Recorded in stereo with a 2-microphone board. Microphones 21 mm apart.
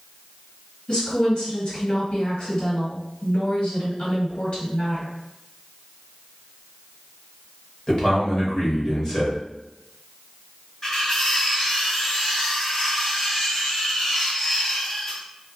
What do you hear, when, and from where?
0.9 s a woman speaking: 50° left (ahead or behind), 1.8 m
7.9 s a man speaking: 35° left (ahead or behind), 1.0 m
10.8 s cutlery clinking: 20° left (ahead or behind), 1.0 m